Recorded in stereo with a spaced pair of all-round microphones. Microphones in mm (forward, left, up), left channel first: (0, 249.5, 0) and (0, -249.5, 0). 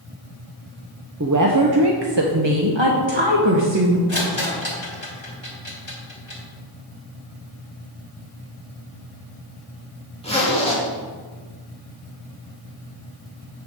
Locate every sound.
1.2 s a woman speaking: 30° right (ahead or behind), 0.8 m; by 4.0 s 60° right (ahead or behind), 1.8 m
4.1 s a rattle: 65° left (ahead or behind), 2.5 m
10.2 s a zipper: 10° left (ahead or behind), 2 m